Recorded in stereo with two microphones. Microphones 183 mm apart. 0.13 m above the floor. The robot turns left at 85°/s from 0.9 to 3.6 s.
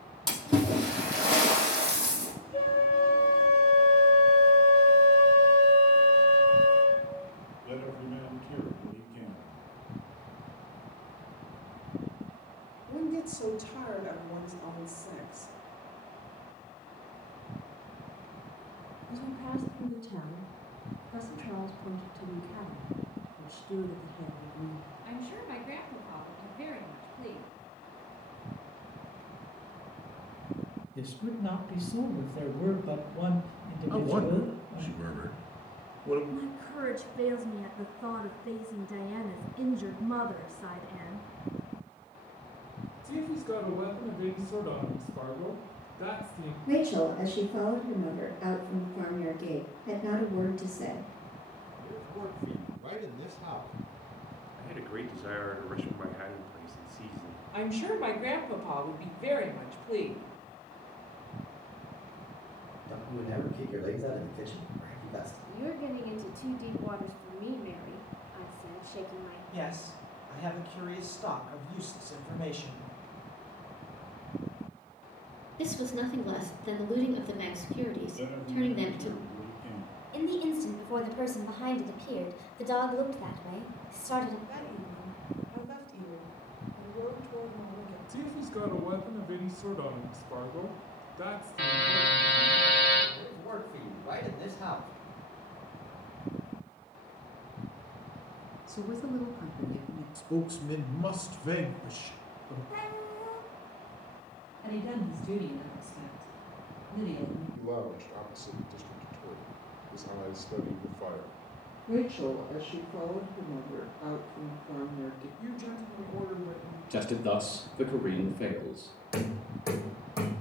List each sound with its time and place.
0.3 s a splash: straight ahead, 4 m; by 2.3 s 120° right, 4 m
2.5 s a flute: 140° right, 1.8 m; by 7.1 s 130° left, 1.8 m
7.6 s a man speaking: 55° left (ahead or behind), 3 m
12.9 s a woman speaking: 55° left (ahead or behind), 2.5 m
19.1 s a woman speaking: 65° left (ahead or behind), 3.5 m
25.0 s a woman speaking: 55° left (ahead or behind), 2 m
30.9 s a man speaking: 55° left (ahead or behind), 3 m
33.9 s a man speaking: 10° right (ahead or behind), 1.2 m
36.3 s a woman speaking: 5° left (ahead or behind), 1.6 m
43.0 s a man speaking: 20° left (ahead or behind), 1.7 m
46.7 s a woman speaking: 50° left (ahead or behind), 3 m
51.8 s a man speaking: 35° right (ahead or behind), 1.5 m
54.6 s a man speaking: centre (ahead or behind), 1.3 m
57.5 s a woman speaking: 40° left (ahead or behind), 3 m
62.9 s a man speaking: 40° left (ahead or behind), 4.5 m
65.5 s a woman speaking: 15° left (ahead or behind), 1.4 m
69.5 s a man speaking: 45° left (ahead or behind), 4.5 m
75.6 s a woman speaking: 40° left (ahead or behind), 1.9 m
78.1 s a man speaking: 40° left (ahead or behind), 2.0 m
80.1 s a woman speaking: 65° left (ahead or behind), 3 m
84.5 s a woman speaking: 60° left (ahead or behind), 2 m
88.1 s a man speaking: 20° right (ahead or behind), 1.2 m
91.6 s a buzzer: 60° left (ahead or behind), 4 m
93.1 s a man speaking: 60° left (ahead or behind), 3 m
98.7 s a woman speaking: 20° left (ahead or behind), 1.1 m
100.2 s a man speaking: 25° left (ahead or behind), 1.3 m
102.7 s a cat meowing: 55° left (ahead or behind), 1.7 m
104.6 s a woman speaking: 50° left (ahead or behind), 3 m
107.5 s a man speaking: 55° left (ahead or behind), 1.9 m
111.9 s a woman speaking: 55° left (ahead or behind), 2.5 m
115.4 s a woman speaking: 55° left (ahead or behind), 4.5 m
116.9 s a man speaking: 50° left (ahead or behind), 2.5 m
119.1 s knocking: 55° left (ahead or behind), 4 m